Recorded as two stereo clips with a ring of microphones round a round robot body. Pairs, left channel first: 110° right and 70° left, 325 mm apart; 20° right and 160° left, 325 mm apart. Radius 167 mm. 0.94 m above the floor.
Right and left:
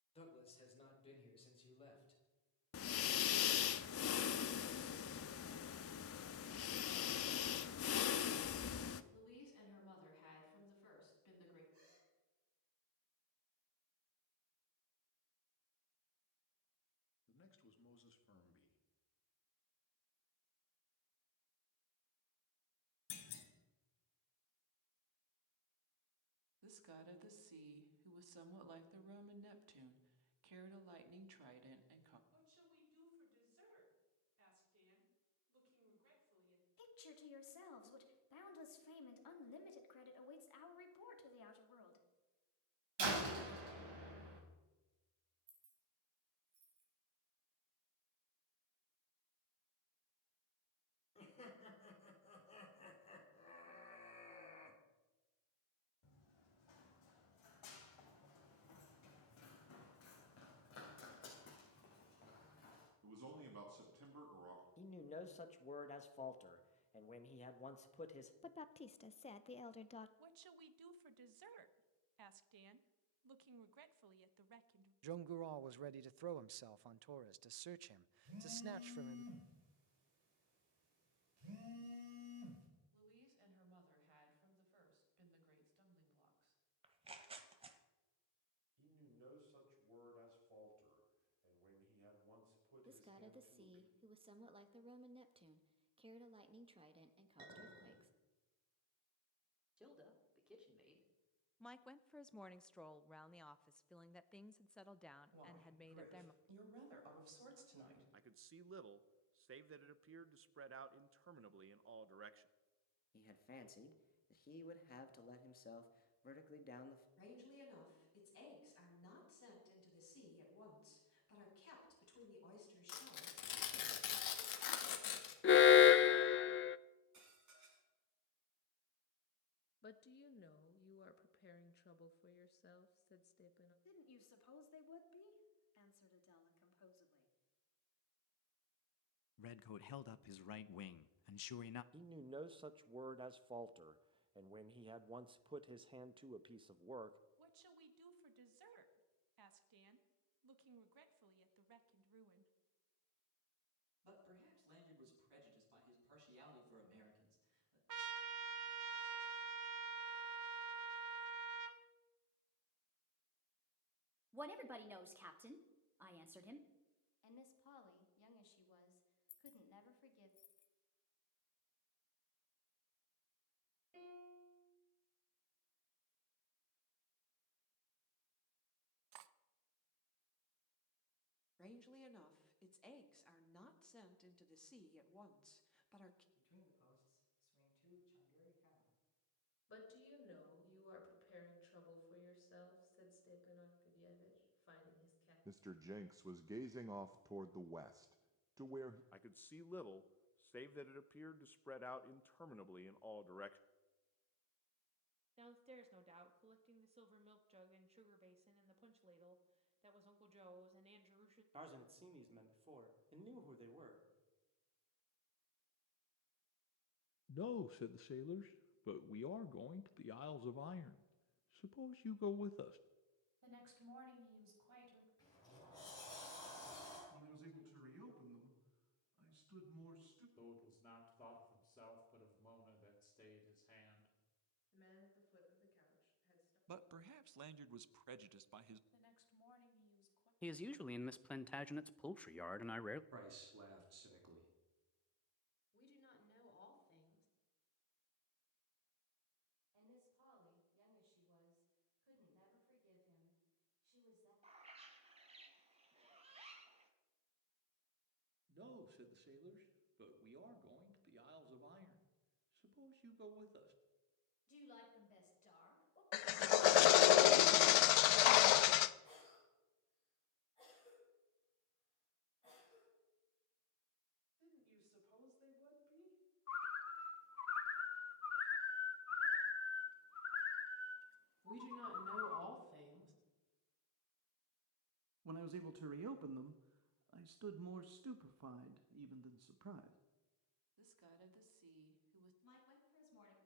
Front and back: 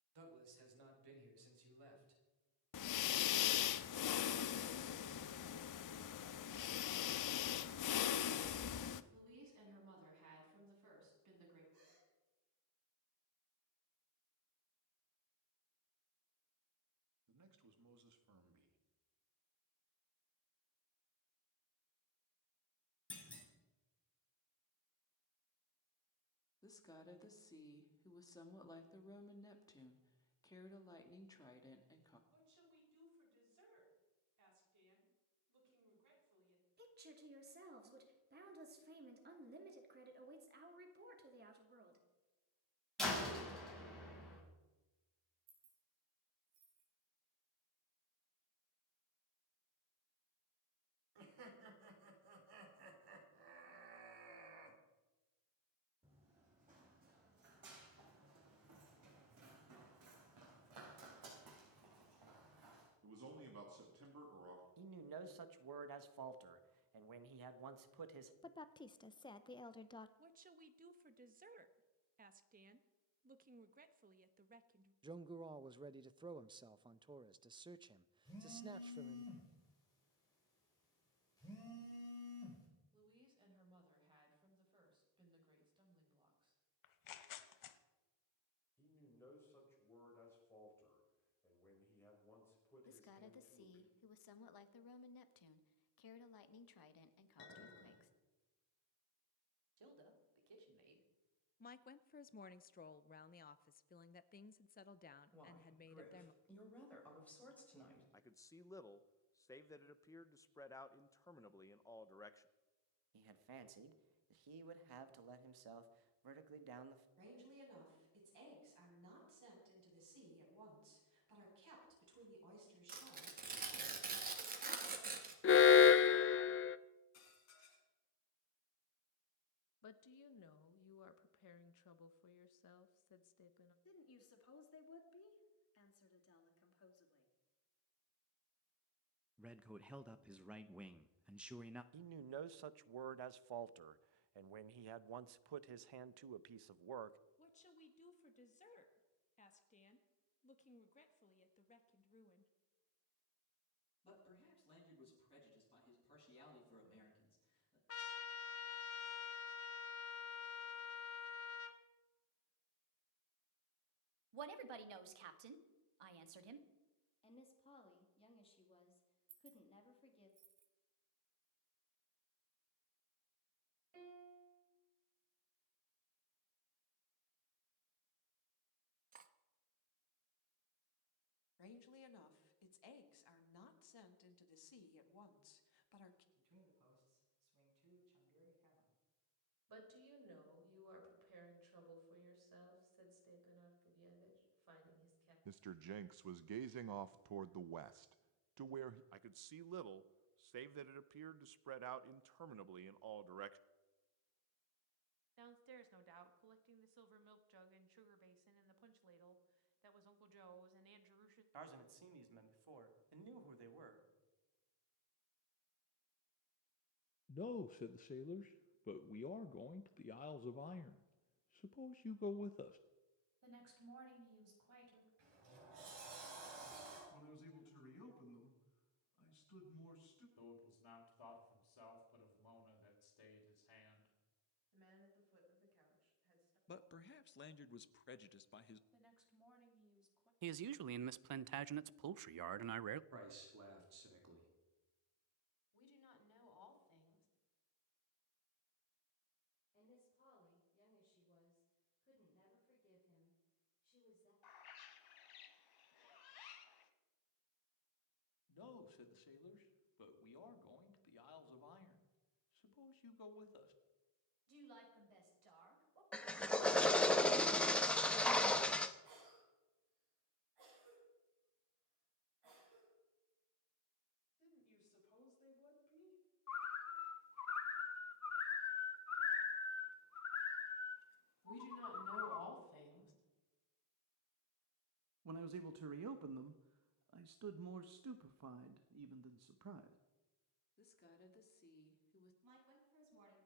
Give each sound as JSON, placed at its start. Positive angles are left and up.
{"t": 0.1, "sound": "a man speaking", "azimuth_deg": 175, "distance_m": 3.5}
{"t": 2.7, "sound": "breathing", "azimuth_deg": -60, "distance_m": 0.7}
{"t": 9.1, "sound": "a woman speaking", "azimuth_deg": -160, "distance_m": 8.5}
{"t": 11.7, "sound": "a gasp", "azimuth_deg": 120, "distance_m": 6.0}
{"t": 17.3, "sound": "a man speaking", "azimuth_deg": -165, "distance_m": 1.9}
{"t": 23.1, "sound": "a clunk", "azimuth_deg": -110, "distance_m": 3.0}
{"t": 26.6, "sound": "a woman speaking", "azimuth_deg": 55, "distance_m": 2.0}
{"t": 32.3, "sound": "a woman speaking", "azimuth_deg": 120, "distance_m": 6.0}
{"t": 36.8, "sound": "a woman speaking", "azimuth_deg": -140, "distance_m": 3.0}
{"t": 43.0, "sound": "a door slam", "azimuth_deg": 65, "distance_m": 6.5}
{"t": 45.5, "sound": "keys jangling", "azimuth_deg": 130, "distance_m": 4.0}
{"t": 51.1, "sound": "laughter", "azimuth_deg": 175, "distance_m": 4.0}
{"t": 56.0, "sound": "running footsteps", "azimuth_deg": -130, "distance_m": 4.0}
{"t": 63.0, "sound": "a man speaking", "azimuth_deg": 110, "distance_m": 2.0}
{"t": 64.8, "sound": "a man speaking", "azimuth_deg": 180, "distance_m": 1.5}
{"t": 68.4, "sound": "a woman speaking", "azimuth_deg": -75, "distance_m": 0.8}
{"t": 70.2, "sound": "a woman speaking", "azimuth_deg": 90, "distance_m": 1.0}
{"t": 75.0, "sound": "a man speaking", "azimuth_deg": 80, "distance_m": 0.5}
{"t": 78.2, "sound": "a phone buzzing", "azimuth_deg": 55, "distance_m": 4.5}
{"t": 82.9, "sound": "a woman speaking", "azimuth_deg": 80, "distance_m": 4.5}
{"t": 86.8, "sound": "tearing paper", "azimuth_deg": -5, "distance_m": 1.1}
{"t": 88.8, "sound": "a man speaking", "azimuth_deg": 60, "distance_m": 5.5}
{"t": 92.8, "sound": "a woman speaking", "azimuth_deg": -5, "distance_m": 1.4}
{"t": 97.4, "sound": "a clink", "azimuth_deg": 35, "distance_m": 5.0}
{"t": 99.8, "sound": "a man speaking", "azimuth_deg": 155, "distance_m": 3.0}
{"t": 101.6, "sound": "a woman speaking", "azimuth_deg": -30, "distance_m": 0.7}
{"t": 105.3, "sound": "a woman speaking", "azimuth_deg": 65, "distance_m": 5.0}
{"t": 108.1, "sound": "a man speaking", "azimuth_deg": 55, "distance_m": 0.8}
{"t": 113.1, "sound": "a man speaking", "azimuth_deg": 180, "distance_m": 1.1}
{"t": 117.2, "sound": "a woman speaking", "azimuth_deg": -165, "distance_m": 8.0}
{"t": 122.9, "sound": "tearing paper", "azimuth_deg": -140, "distance_m": 2.0}
{"t": 125.4, "sound": "an alarm", "azimuth_deg": -65, "distance_m": 0.6}
{"t": 127.1, "sound": "dishes clattering", "azimuth_deg": 25, "distance_m": 7.5}
{"t": 129.8, "sound": "a woman speaking", "azimuth_deg": -55, "distance_m": 0.9}
{"t": 133.8, "sound": "a woman speaking", "azimuth_deg": -70, "distance_m": 2.5}
{"t": 139.4, "sound": "a man speaking", "azimuth_deg": -115, "distance_m": 0.6}
{"t": 141.9, "sound": "a man speaking", "azimuth_deg": 145, "distance_m": 0.7}
{"t": 147.4, "sound": "a woman speaking", "azimuth_deg": 45, "distance_m": 1.5}
{"t": 154.0, "sound": "a man speaking", "azimuth_deg": 50, "distance_m": 8.5}
{"t": 157.9, "sound": "a trumpet", "azimuth_deg": 30, "distance_m": 1.3}
{"t": 164.3, "sound": "a woman speaking", "azimuth_deg": 150, "distance_m": 1.6}
{"t": 167.2, "sound": "a woman speaking", "azimuth_deg": -95, "distance_m": 2.5}
{"t": 169.3, "sound": "keys jangling", "azimuth_deg": -155, "distance_m": 1.3}
{"t": 173.9, "sound": "a piano", "azimuth_deg": 135, "distance_m": 4.5}
{"t": 179.1, "sound": "cutlery clinking", "azimuth_deg": 90, "distance_m": 0.7}
{"t": 181.6, "sound": "a woman speaking", "azimuth_deg": -25, "distance_m": 1.8}
{"t": 186.3, "sound": "a man speaking", "azimuth_deg": -170, "distance_m": 10.0}
{"t": 189.7, "sound": "a woman speaking", "azimuth_deg": -170, "distance_m": 4.5}
{"t": 195.4, "sound": "a man speaking", "azimuth_deg": 145, "distance_m": 0.5}
{"t": 199.1, "sound": "a man speaking", "azimuth_deg": 165, "distance_m": 0.6}
{"t": 205.4, "sound": "a woman speaking", "azimuth_deg": 140, "distance_m": 1.7}
{"t": 211.5, "sound": "a man speaking", "azimuth_deg": 140, "distance_m": 2.0}
{"t": 217.3, "sound": "a man speaking", "azimuth_deg": -80, "distance_m": 0.6}
{"t": 223.4, "sound": "a woman speaking", "azimuth_deg": 110, "distance_m": 6.0}
{"t": 225.2, "sound": "a sliding door", "azimuth_deg": 170, "distance_m": 7.0}
{"t": 227.1, "sound": "a man speaking", "azimuth_deg": 20, "distance_m": 9.5}
{"t": 230.4, "sound": "a man speaking", "azimuth_deg": -30, "distance_m": 3.0}
{"t": 234.7, "sound": "a woman speaking", "azimuth_deg": -175, "distance_m": 5.5}
{"t": 236.7, "sound": "a man speaking", "azimuth_deg": 35, "distance_m": 0.8}
{"t": 238.9, "sound": "a woman speaking", "azimuth_deg": -115, "distance_m": 3.0}
{"t": 240.4, "sound": "a man speaking", "azimuth_deg": 160, "distance_m": 0.5}
{"t": 243.1, "sound": "a man speaking", "azimuth_deg": 115, "distance_m": 2.0}
{"t": 245.7, "sound": "a woman speaking", "azimuth_deg": -50, "distance_m": 3.0}
{"t": 249.7, "sound": "a woman speaking", "azimuth_deg": 45, "distance_m": 4.5}
{"t": 254.4, "sound": "a bird", "azimuth_deg": -5, "distance_m": 1.4}
{"t": 258.5, "sound": "a man speaking", "azimuth_deg": 5, "distance_m": 1.9}
{"t": 264.5, "sound": "a woman speaking", "azimuth_deg": 180, "distance_m": 5.0}
{"t": 266.1, "sound": "a drill", "azimuth_deg": -110, "distance_m": 0.7}
{"t": 269.0, "sound": "a cough", "azimuth_deg": 175, "distance_m": 7.0}
{"t": 274.4, "sound": "a woman speaking", "azimuth_deg": 45, "distance_m": 7.0}
{"t": 276.5, "sound": "a bird", "azimuth_deg": -65, "distance_m": 2.0}
{"t": 281.4, "sound": "a woman speaking", "azimuth_deg": 10, "distance_m": 6.5}
{"t": 285.2, "sound": "a man speaking", "azimuth_deg": 115, "distance_m": 0.8}
{"t": 290.8, "sound": "a woman speaking", "azimuth_deg": 40, "distance_m": 2.0}
{"t": 292.4, "sound": "a woman speaking", "azimuth_deg": -165, "distance_m": 8.0}